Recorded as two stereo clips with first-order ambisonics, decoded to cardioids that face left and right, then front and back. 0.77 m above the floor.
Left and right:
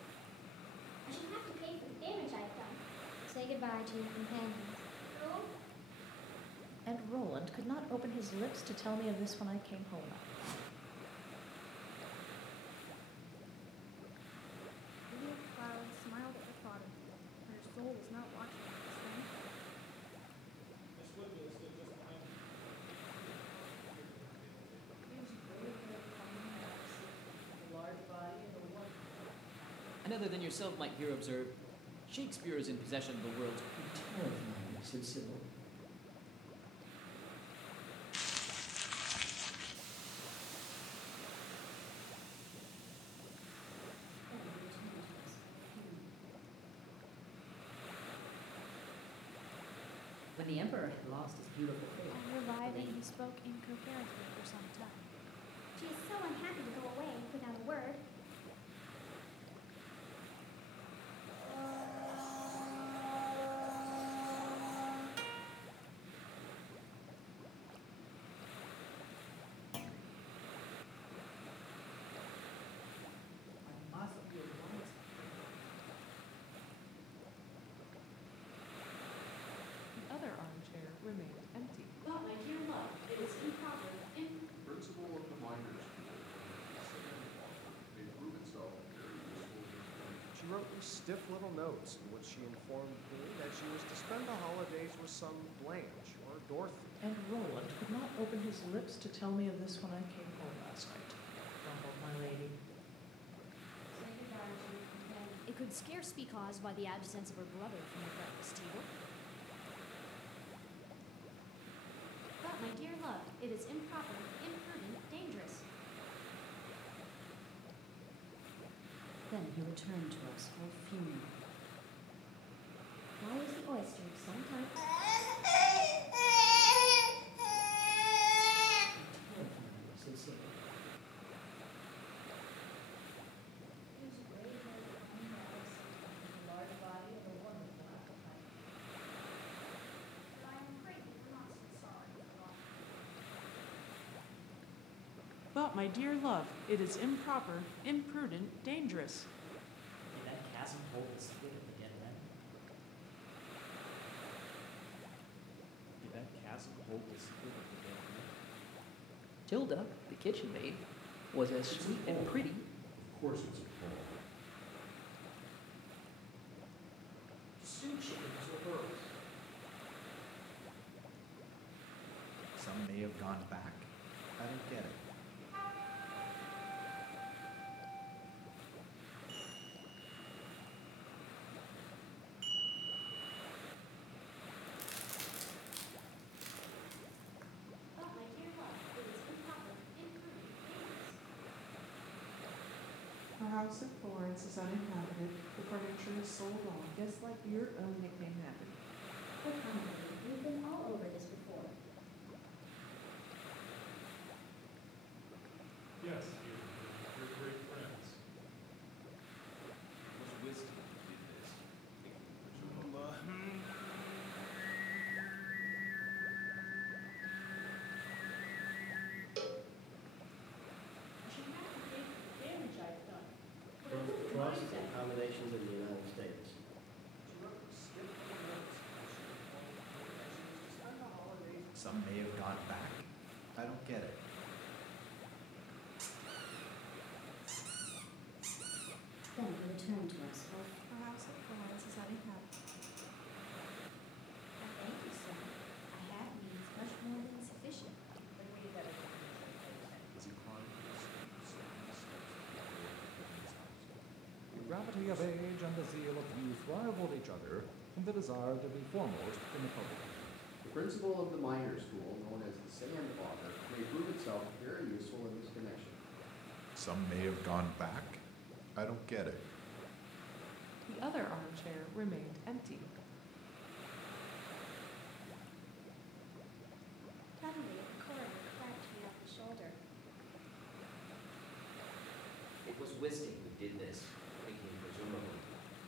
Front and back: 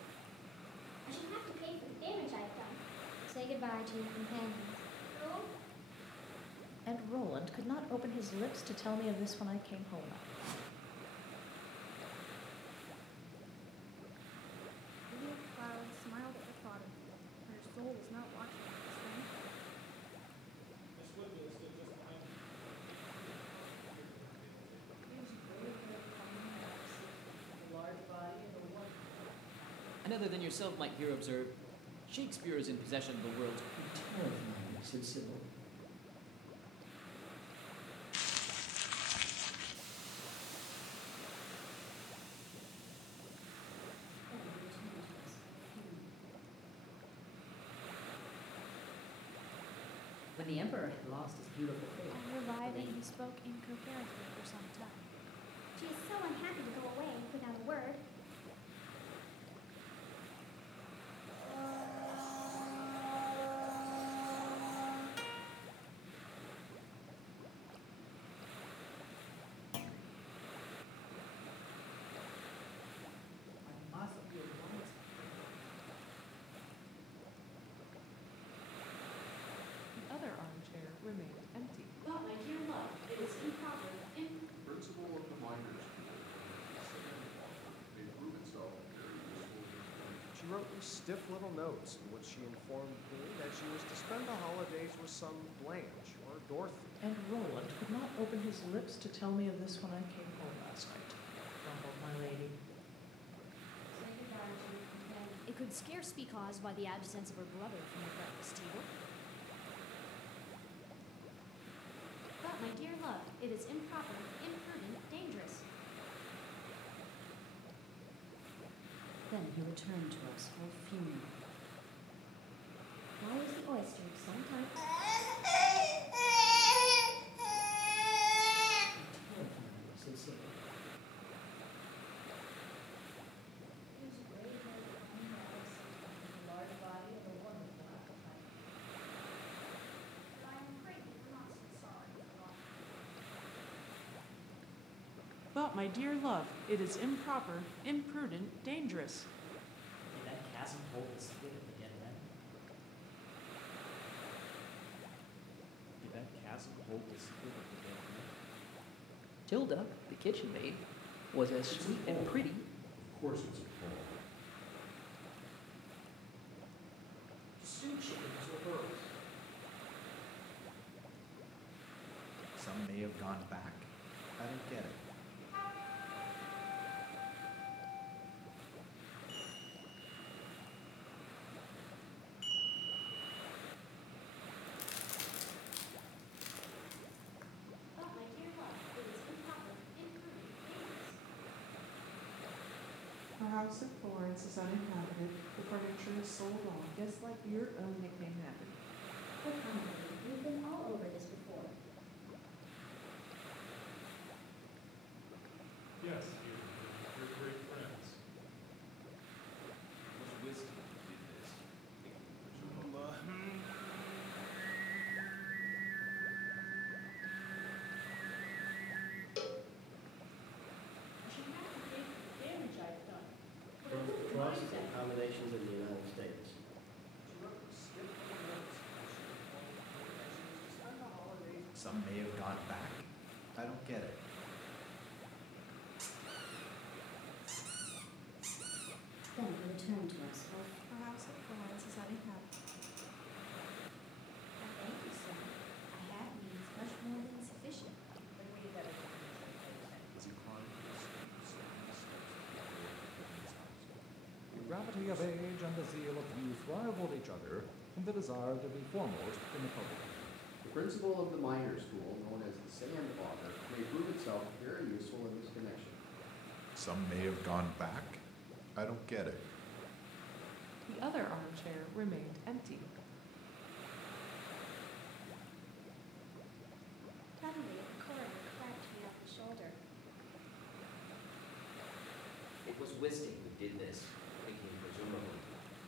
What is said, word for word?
I should have to pay for the damage I've done. Say goodbye to your companions. No? And Roland could not open his lips to tell me of this when I came home. Lydia Cloud smiled at the thought of it, and her soul was not watching at this thing. Miss Whitfield is still just behind me. He was very, very common, a large body and a one. Another than yourself might here observe, Shakespeare is in possession of the world's terrifying, said Sybil. When the Emperor had lost his beautiful face. On reviving, he spoke incoherently for some time. She is so unhappy to go away without a word. Remained empty. But, my dear love, it is improper. In the principle of the miners' may prove itself very useful. She wrote me stiff little notes in which she informed me that she was to spend the holidays with some Blanche or Dorothy. And Roland could not open his lips to tell me of this when I came home last night. Grumbled my lady. Say goodbye to your companion. It could scarce be caused by the absence of her brother from the breakfast table. My dear love, it is improper, imprudent, dangerous. Then he returned to us, full fuming. Why is the oyster sometimes terrifying, said Sybil. He was a great man, with a large body and a wonderful appetite. But I am afraid that you're not so sorry. But, my dear love, it is improper, imprudent, dangerous. Did that chasm hold the spirit of the dead men? Did that chasm hold the spirit of the dead men? Tilda, the kitchen maid, was as sweet and pretty. Of course it's a Paul. The stew chickens were hers. Some may have gone back. I don't get it. The house at Florence is uninhabited. The furniture is sold off. Just like your own nickname happened. But honestly, we've been all over this before. Yes, dear. You're great friends. It was wisdom that did this. Trust accommodations in the United States. Some may have gone back. I don't get it. Then he returned to us. Our house at Florence is uninhabited. Well, thank you, sir. I have means much more than sufficient. But we had better Is he crying? The gravity of age and the zeal of youth rivaled each other in the desire to be foremost in the public. The principle of the minor school, known as the Sandfather, may prove itself very useful in this connection. Some may have gone back. I don't get it. The other armchair remained empty. Suddenly, a coroner clapped me on the shoulder. It was Wisting who did this, thinking presumably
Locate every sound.
1.1 s a woman speaking: 165° right, 2.5 m
3.3 s a woman speaking: 70° left, 1.3 m
5.0 s a child speaking: 100° right, 0.7 m
6.9 s a woman speaking: 35° right, 0.8 m
10.3 s a whoosh: 160° right, 0.9 m
15.1 s a woman speaking: 130° left, 0.8 m
20.9 s a man speaking: 170° right, 3.5 m
25.1 s a woman speaking: 175° right, 2.5 m
30.0 s a man speaking: 165° right, 0.8 m
33.8 s a man speaking: 170° right, 1.7 m
38.1 s crumpling: 20° left, 0.5 m
39.7 s a hiss: 115° right, 1.4 m
44.3 s a woman speaking: 100° right, 3 m
50.4 s a man speaking: 80° right, 1.0 m
52.0 s a woman speaking: 90° left, 0.6 m
55.8 s a woman speaking: 30° left, 1.2 m
61.3 s a blender: 170° left, 4 m
65.2 s a guitar: 90° right, 0.8 m
69.7 s a clunk: 20° left, 0.6 m
73.7 s a man speaking: 60° left, 1.4 m
80.0 s a woman speaking: 70° left, 0.6 m
82.0 s a woman speaking: 110° left, 3.5 m
84.5 s a man speaking: 170° right, 2.5 m
90.3 s a man speaking: 60° right, 0.6 m
97.0 s a woman speaking: 25° left, 1.0 m
103.9 s a woman speaking: straight behind, 4.5 m
105.5 s a woman speaking: 60° left, 0.5 m
112.4 s a woman speaking: 20° right, 1.0 m
119.3 s a woman speaking: 150° right, 0.9 m
123.2 s a woman speaking: 165° right, 0.8 m
124.8 s a baby crying: 80° left, 1.1 m
129.0 s a man speaking: 45° right, 1.8 m
134.0 s a woman speaking: 125° right, 3 m
140.4 s a woman speaking: 120° left, 3 m
145.6 s a woman speaking: 100° left, 0.6 m
150.2 s a man speaking: 80° right, 1.8 m
156.0 s a man speaking: 40° left, 0.6 m
159.5 s a man speaking: 35° left, 0.7 m
161.7 s a man speaking: 80° right, 1.9 m
167.6 s a man speaking: 155° left, 4 m
172.6 s a man speaking: 110° right, 0.7 m
175.5 s a flute: 30° right, 1.7 m
179.3 s a chime: 70° right, 2 m
184.7 s a crack: 5° right, 1.3 m
188.0 s a woman speaking: 35° right, 2 m
193.4 s a woman speaking: 165° right, 1.1 m
197.0 s a woman speaking: 115° right, 0.7 m
199.4 s a woman speaking: 115° left, 4.5 m
206.0 s a man speaking: 10° right, 2 m
210.0 s a man speaking: 90° left, 1.6 m
212.5 s singing: 130° left, 0.6 m
219.4 s a cowbell: 45° right, 0.9 m
221.2 s a woman speaking: 10° left, 3.5 m
223.9 s a man speaking: 145° right, 2 m
227.3 s a man speaking: 85° right, 2.5 m
231.8 s a man speaking: 90° right, 1.3 m
236.0 s a squeak: 125° right, 1.4 m
239.4 s a woman speaking: 45° left, 1.2 m
240.9 s a woman speaking: 55° right, 1.2 m
242.5 s a camera shutter: straight behind, 4.5 m
244.6 s a woman speaking: 110° left, 1.5 m
248.4 s a man speaking: 55° left, 4 m
250.1 s a man speaking: 165° right, 1.0 m
254.6 s a man speaking: 90° right, 0.6 m
260.6 s a man speaking: 35° left, 1.1 m
266.8 s a man speaking: 125° right, 0.6 m
270.9 s a woman speaking: 170° right, 0.8 m
277.4 s a woman speaking: 150° right, 1.3 m
282.7 s a man speaking: 20° right, 2.5 m